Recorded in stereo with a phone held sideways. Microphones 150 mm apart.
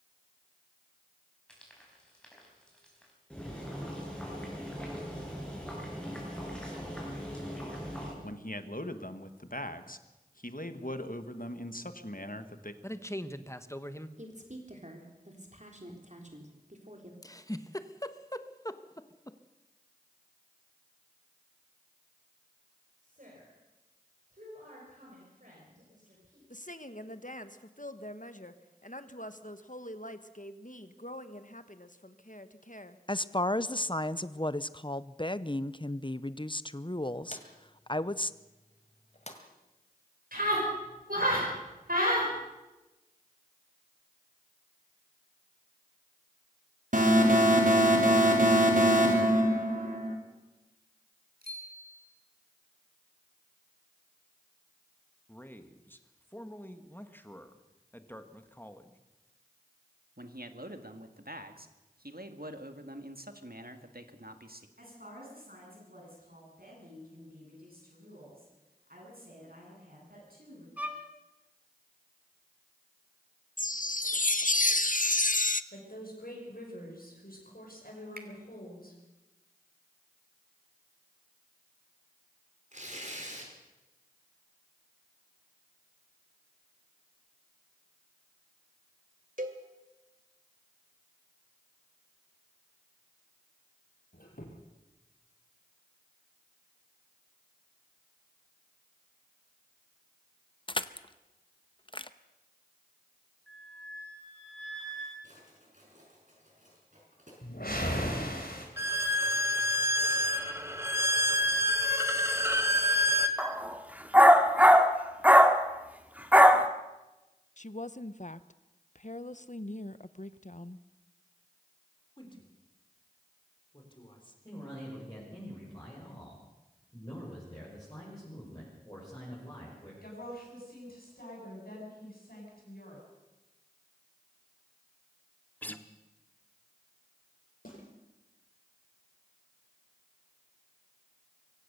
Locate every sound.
1.5 s frying: 5° left (ahead or behind), 5.5 m
3.3 s boiling: 5° left (ahead or behind), 6 m
8.2 s a man speaking: 65° left (ahead or behind), 1.4 m
12.8 s a man speaking: 20° left (ahead or behind), 1.2 m
14.2 s a woman speaking: 50° right (ahead or behind), 3.5 m
17.2 s a giggle: 25° left (ahead or behind), 0.9 m
23.0 s a woman speaking: 60° right (ahead or behind), 5 m
26.5 s a woman speaking: 60° left (ahead or behind), 1.3 m
33.1 s a woman speaking: 35° left (ahead or behind), 0.6 m
37.3 s a drawer: 50° left (ahead or behind), 2 m
40.3 s a scream: 75° right (ahead or behind), 6 m
46.9 s an alarm: 60° right (ahead or behind), 3 m
51.4 s a bicycle bell: 80° right, 5.5 m
55.3 s a man speaking: 15° left (ahead or behind), 1.5 m
60.2 s a man speaking: 85° right, 1.8 m
64.8 s a woman speaking: 85° right, 10 m
70.8 s a violin: 10° right (ahead or behind), 1.9 m
73.6 s a chime: 60° left (ahead or behind), 0.6 m
75.7 s a woman speaking: 80° left, 6 m
78.2 s a finger snap: 75° right (ahead or behind), 2 m
82.7 s tearing paper: 55° right (ahead or behind), 3.5 m
89.4 s a cowbell: 65° right (ahead or behind), 1.9 m
94.1 s a squeak: 75° left (ahead or behind), 4 m
100.7 s crushing: 35° left (ahead or behind), 0.7 m
103.5 s a flute: 5° left (ahead or behind), 6 m
105.2 s a drawer: 55° right (ahead or behind), 6.5 m
107.4 s a whoosh: 80° left, 3.5 m
108.8 s a violin: 15° right (ahead or behind), 1.3 m
113.4 s a dog barking: 10° right (ahead or behind), 1.2 m
117.6 s a woman speaking: 55° left (ahead or behind), 0.7 m
122.2 s a woman speaking: 35° left (ahead or behind), 3.5 m
124.5 s a man speaking: 25° left (ahead or behind), 6.5 m
130.0 s a woman speaking: 90° left, 8 m
135.6 s a guitar: 10° left (ahead or behind), 1.0 m
137.7 s a snare drum: 70° left (ahead or behind), 10 m